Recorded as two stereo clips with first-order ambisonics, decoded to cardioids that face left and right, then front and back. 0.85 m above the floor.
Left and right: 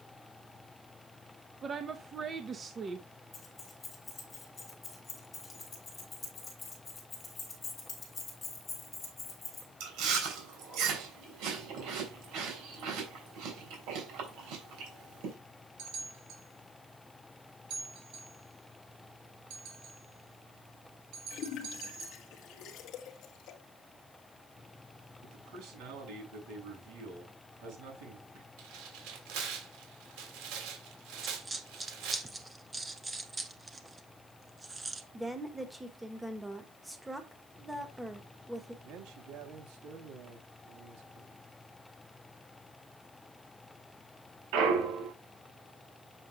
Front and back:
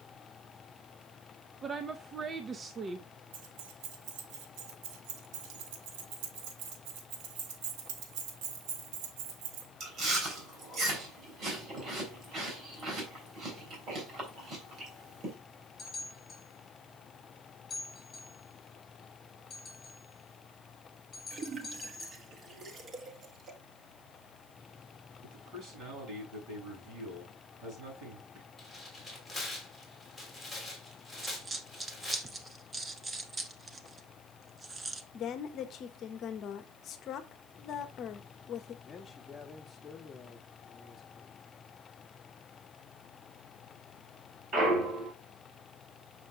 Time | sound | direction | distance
1.6 | a woman speaking | 130° right | 0.6 m
3.3 | keys jangling | 165° left | 2.5 m
9.8 | chewing | 120° right | 3 m
15.8 | a bell | 70° right | 5.5 m
21.3 | a splash | 120° left | 1.3 m
25.2 | a man speaking | 120° right | 6 m
28.6 | tearing paper | 90° right | 3 m
31.2 | a dropped coin | 135° right | 0.8 m
35.1 | a woman speaking | 10° right | 1.1 m
38.8 | a man speaking | 75° right | 1.7 m
44.5 | a clunk | 110° right | 2.5 m